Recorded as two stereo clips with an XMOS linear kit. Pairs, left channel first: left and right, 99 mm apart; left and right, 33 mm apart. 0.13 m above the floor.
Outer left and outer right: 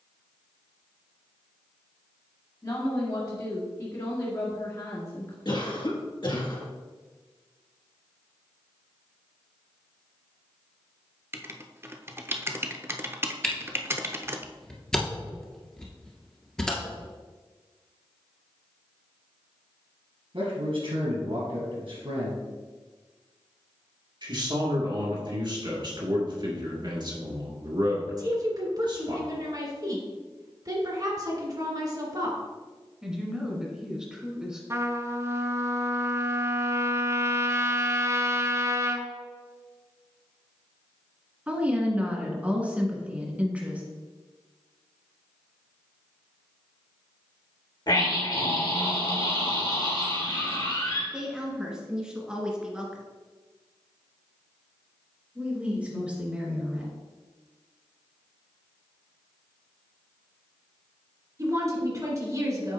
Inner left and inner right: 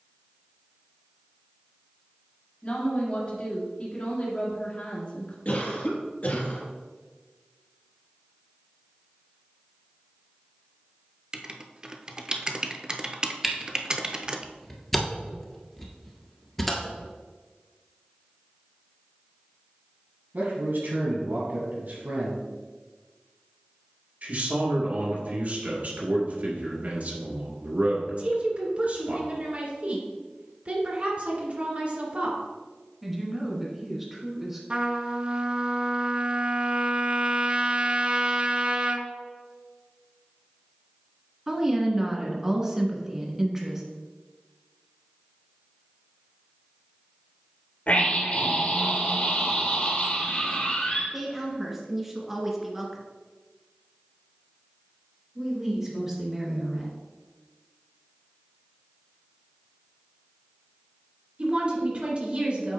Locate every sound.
2.6 s a woman speaking: 40° left (ahead or behind), 1.6 m
5.5 s a cough: 50° left (ahead or behind), 1.9 m
11.3 s writing: 25° right (ahead or behind), 0.6 m
13.4 s a camera shutter: 5° left (ahead or behind), 1.4 m
20.3 s a man speaking: 65° right (ahead or behind), 3 m
24.2 s a man speaking: 50° right (ahead or behind), 2 m
28.2 s a woman speaking: 40° right (ahead or behind), 1.8 m
33.0 s a woman speaking: 5° right (ahead or behind), 1.4 m
34.7 s a trumpet: 30° right (ahead or behind), 0.6 m
41.5 s a woman speaking: 15° right (ahead or behind), 1.4 m
47.9 s a scream: 45° left (ahead or behind), 3 m
51.1 s a woman speaking: 5° right (ahead or behind), 1.4 m
55.4 s a woman speaking: 10° right (ahead or behind), 2 m
61.4 s a woman speaking: 35° right (ahead or behind), 1.9 m